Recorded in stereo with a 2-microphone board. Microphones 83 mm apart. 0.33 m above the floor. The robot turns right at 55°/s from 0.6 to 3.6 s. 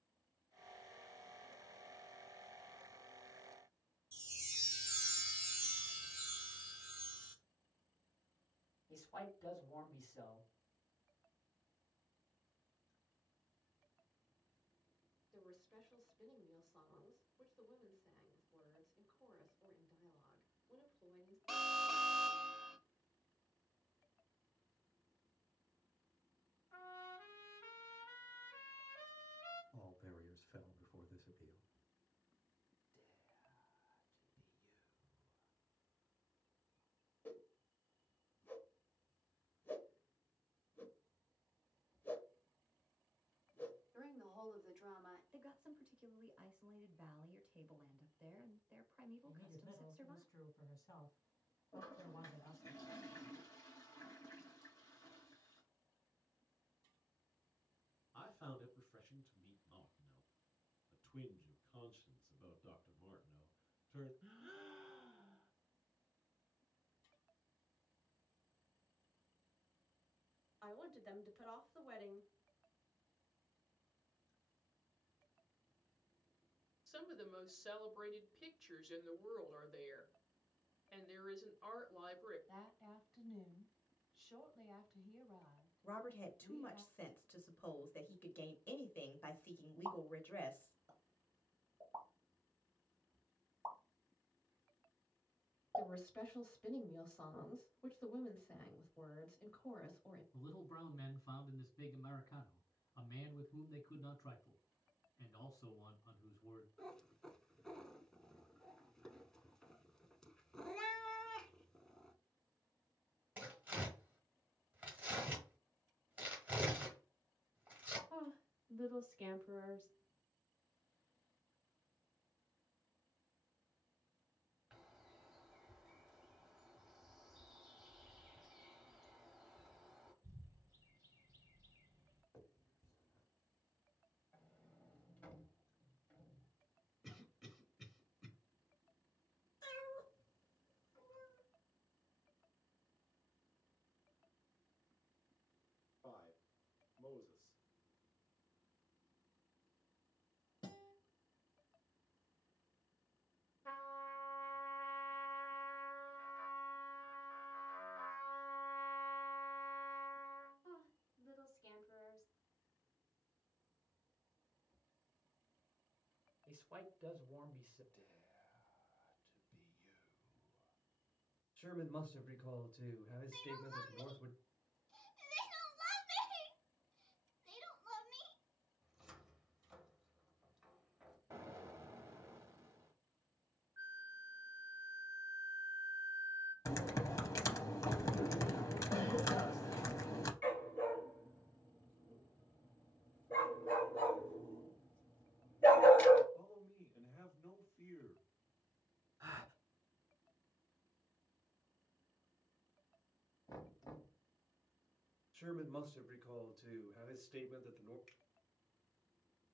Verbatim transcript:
His fight does warm me so. There were special spinning wheel songs, which the women sang with words in chorus or in dialogue, when employed in... All barriers fell before this appeal. Dare to be you. During the whole of the drama, they've got some particularly isolated valley or tableland up there, and their primeval well, customs have survived. It was true for herself, but there wasn't us. I found it refreshing to meet Martineau. A twinge of conscience about Doctor Martineau turned... I wanted them to put off the wedding. Some of the most celebrated pictures in the world are there. And there is an art library. That afternoon, shortly after he arrived, Robert had too much had... sense to suppose that he could gain anything by seeking legal redress. There were special spinning wheel songs, which the women sang with words in chorus or in... The little brown men found in this big Americano a man with whom they could not trifle, and also one on whose word... Oh, little scamperers. Five. Moses. Oh, little scamperers. His fight does warm me so. Dare to be you. Sherman must have recalled, too, how his they statement that the North would... Follow me and have no fear. Sherman must have recalled, too, how his statement that the North...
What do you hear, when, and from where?
4.1 s a chime: 35° right (ahead or behind), 1.1 m
8.9 s a man speaking: 40° left (ahead or behind), 2 m
15.3 s a woman speaking: centre (ahead or behind), 1.5 m
21.5 s an alarm: centre (ahead or behind), 0.6 m
26.7 s a trumpet: 35° left (ahead or behind), 1.2 m
29.7 s a man speaking: 40° left (ahead or behind), 1.4 m
32.9 s whispering: 30° left (ahead or behind), 2 m
37.2 s a whoosh: 25° left (ahead or behind), 0.5 m
43.9 s a woman speaking: 10° right (ahead or behind), 1.5 m
45.3 s a woman speaking: 10° right (ahead or behind), 0.9 m
49.2 s a man speaking: 50° left (ahead or behind), 2 m
51.7 s a toilet flushing: 45° left (ahead or behind), 1.1 m
58.1 s a man speaking: 15° left (ahead or behind), 2.0 m
64.2 s a gasp: 10° right (ahead or behind), 0.7 m
70.6 s a woman speaking: 5° right (ahead or behind), 1.3 m
76.9 s a woman speaking: 5° right (ahead or behind), 1.0 m
82.5 s a woman speaking: 5° right (ahead or behind), 1.4 m
85.8 s a woman speaking: 25° left (ahead or behind), 0.9 m
89.8 s a pop: 35° right (ahead or behind), 0.7 m
95.8 s a woman speaking: 15° left (ahead or behind), 1.6 m
100.3 s a man speaking: 50° left (ahead or behind), 2 m
106.8 s a cat meowing: 10° left (ahead or behind), 0.6 m
113.4 s tearing paper: 20° right (ahead or behind), 1.2 m
118.1 s a woman speaking: 20° right (ahead or behind), 0.9 m
124.7 s a bird: 5° right (ahead or behind), 0.9 m
130.2 s a bird: 45° right (ahead or behind), 0.7 m
132.3 s a finger snap: 35° left (ahead or behind), 1.5 m
134.3 s a sliding door: 20° left (ahead or behind), 0.8 m
137.0 s a cough: centre (ahead or behind), 1.2 m
139.6 s a cat meowing: 60° left (ahead or behind), 1.6 m
146.0 s a man speaking: 40° left (ahead or behind), 1.4 m
150.6 s a guitar: 85° left, 1.2 m
153.7 s a trumpet: 30° left (ahead or behind), 0.7 m
160.6 s a woman speaking: 50° left (ahead or behind), 1.4 m
166.5 s a man speaking: 20° right (ahead or behind), 0.9 m
167.9 s whispering: 20° left (ahead or behind), 0.9 m
171.6 s a man speaking: 20° left (ahead or behind), 0.8 m
173.3 s crying: 10° left (ahead or behind), 0.8 m
178.8 s a cupboard door: 5° right (ahead or behind), 0.5 m
181.3 s an explosion: 35° right (ahead or behind), 0.6 m
183.8 s a flute: 35° right (ahead or behind), 0.6 m
186.7 s typing on a keyboard: 45° left (ahead or behind), 0.5 m
190.4 s a dog barking: 25° left (ahead or behind), 1.4 m
196.3 s a man speaking: 35° left (ahead or behind), 1.5 m
199.2 s a gasp: 40° right (ahead or behind), 0.6 m
203.5 s knocking: 50° left (ahead or behind), 1.0 m
205.3 s a man speaking: centre (ahead or behind), 1.2 m
208.1 s a finger snap: centre (ahead or behind), 1.5 m